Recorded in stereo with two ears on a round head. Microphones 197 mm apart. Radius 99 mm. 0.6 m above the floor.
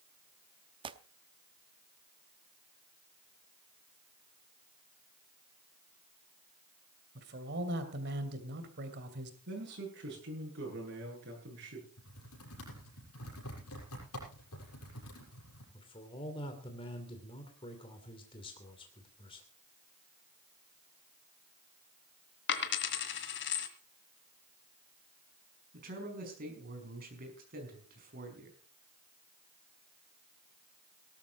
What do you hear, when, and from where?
0.8 s tearing paper: 25° right (ahead or behind), 0.6 m
7.2 s a man speaking: 50° right (ahead or behind), 2.5 m
9.5 s a man speaking: 50° right (ahead or behind), 9.5 m
12.0 s typing on a keyboard: 70° left (ahead or behind), 7.5 m
15.7 s a man speaking: 25° left (ahead or behind), 2.5 m
22.5 s a dropped coin: 55° left (ahead or behind), 1.6 m
25.7 s a man speaking: 40° right (ahead or behind), 5.5 m